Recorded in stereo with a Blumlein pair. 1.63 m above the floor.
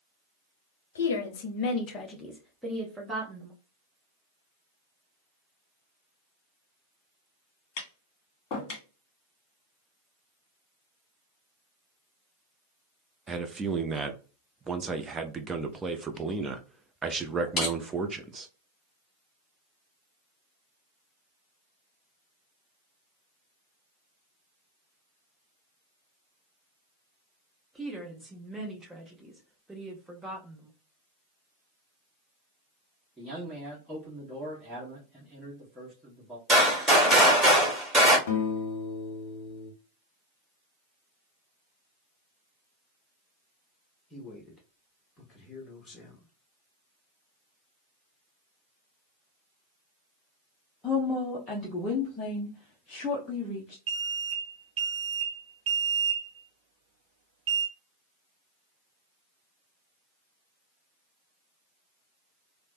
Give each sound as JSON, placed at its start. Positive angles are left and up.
{"t": 0.9, "sound": "a woman speaking", "azimuth_deg": 70, "distance_m": 0.7}
{"t": 7.8, "sound": "tapping", "azimuth_deg": 35, "distance_m": 1.4}
{"t": 13.3, "sound": "a man speaking", "azimuth_deg": -15, "distance_m": 0.5}
{"t": 17.6, "sound": "crushing", "azimuth_deg": 25, "distance_m": 1.0}
{"t": 27.8, "sound": "a woman speaking", "azimuth_deg": -5, "distance_m": 0.9}
{"t": 33.2, "sound": "a man speaking", "azimuth_deg": -10, "distance_m": 1.2}
{"t": 36.5, "sound": "a gunshot", "azimuth_deg": -15, "distance_m": 1.6}
{"t": 38.3, "sound": "a guitar", "azimuth_deg": 55, "distance_m": 0.9}
{"t": 44.1, "sound": "a man speaking", "azimuth_deg": 15, "distance_m": 1.2}
{"t": 50.8, "sound": "a woman speaking", "azimuth_deg": 15, "distance_m": 0.7}
{"t": 53.9, "sound": "an alarm", "azimuth_deg": -45, "distance_m": 0.6}